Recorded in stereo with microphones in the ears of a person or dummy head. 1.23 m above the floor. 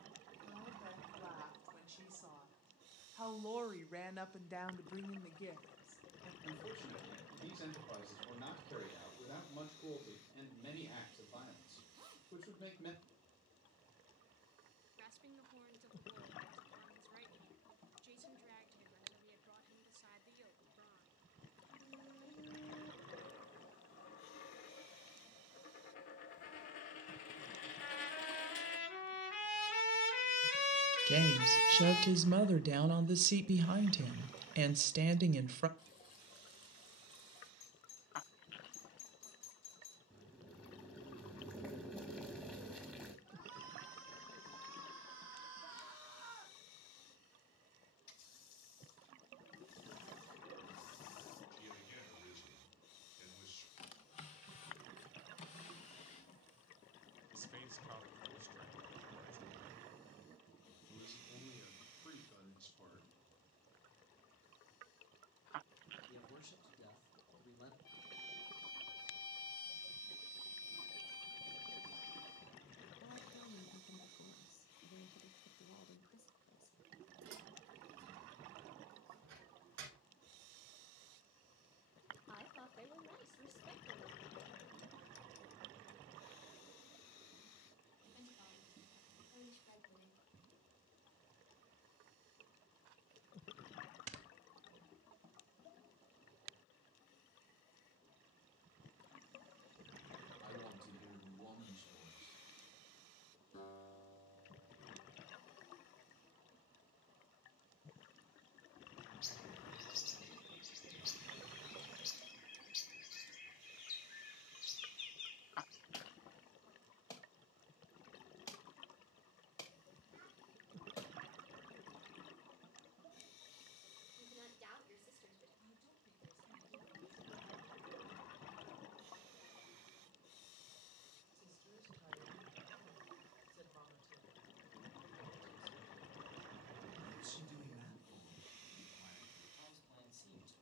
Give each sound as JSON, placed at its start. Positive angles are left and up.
{"t": 0.4, "sound": "a woman speaking", "side_deg": -10, "distance_m": 3.0}
{"t": 6.4, "sound": "a man speaking", "side_deg": 25, "distance_m": 3.0}
{"t": 11.9, "sound": "a zipper", "side_deg": -25, "distance_m": 0.9}
{"t": 15.0, "sound": "a woman speaking", "side_deg": -50, "distance_m": 0.6}
{"t": 21.8, "sound": "a flute", "side_deg": 55, "distance_m": 2.5}
{"t": 23.2, "sound": "a dropped coin", "side_deg": 45, "distance_m": 0.6}
{"t": 27.8, "sound": "a trumpet", "side_deg": 80, "distance_m": 5.0}
{"t": 31.1, "sound": "a woman speaking", "side_deg": -55, "distance_m": 0.6}
{"t": 35.8, "sound": "dripping", "side_deg": 40, "distance_m": 1.3}
{"t": 37.6, "sound": "a doorbell", "side_deg": 60, "distance_m": 1.5}
{"t": 40.1, "sound": "boiling", "side_deg": 5, "distance_m": 1.1}
{"t": 43.2, "sound": "a shout", "side_deg": -25, "distance_m": 3.0}
{"t": 48.1, "sound": "a running tap", "side_deg": 55, "distance_m": 6.0}
{"t": 51.5, "sound": "a man speaking", "side_deg": 65, "distance_m": 6.5}
{"t": 53.8, "sound": "a drawer", "side_deg": 40, "distance_m": 0.6}
{"t": 57.3, "sound": "a man speaking", "side_deg": -10, "distance_m": 0.8}
{"t": 60.9, "sound": "a man speaking", "side_deg": 10, "distance_m": 2.0}
{"t": 66.1, "sound": "a man speaking", "side_deg": 60, "distance_m": 1.9}
{"t": 67.8, "sound": "a violin", "side_deg": 50, "distance_m": 4.0}
{"t": 73.0, "sound": "a woman speaking", "side_deg": 80, "distance_m": 0.7}
{"t": 77.2, "sound": "dishes clattering", "side_deg": -65, "distance_m": 2.5}
{"t": 82.3, "sound": "a woman speaking", "side_deg": 0, "distance_m": 0.6}
{"t": 88.1, "sound": "a woman speaking", "side_deg": 65, "distance_m": 5.0}
{"t": 94.1, "sound": "snoring", "side_deg": -30, "distance_m": 0.6}
{"t": 100.4, "sound": "a man speaking", "side_deg": 25, "distance_m": 3.5}
{"t": 103.5, "sound": "a guitar", "side_deg": 45, "distance_m": 4.0}
{"t": 109.2, "sound": "a bird", "side_deg": 50, "distance_m": 1.5}
{"t": 115.9, "sound": "an alarm", "side_deg": 20, "distance_m": 1.0}
{"t": 120.1, "sound": "a child speaking", "side_deg": -30, "distance_m": 3.5}
{"t": 124.2, "sound": "a woman speaking", "side_deg": 0, "distance_m": 4.0}
{"t": 125.6, "sound": "a woman speaking", "side_deg": 50, "distance_m": 2.0}
{"t": 131.3, "sound": "a woman speaking", "side_deg": -20, "distance_m": 5.0}
{"t": 136.9, "sound": "a man speaking", "side_deg": -50, "distance_m": 3.5}
{"t": 139.5, "sound": "a man speaking", "side_deg": 80, "distance_m": 7.0}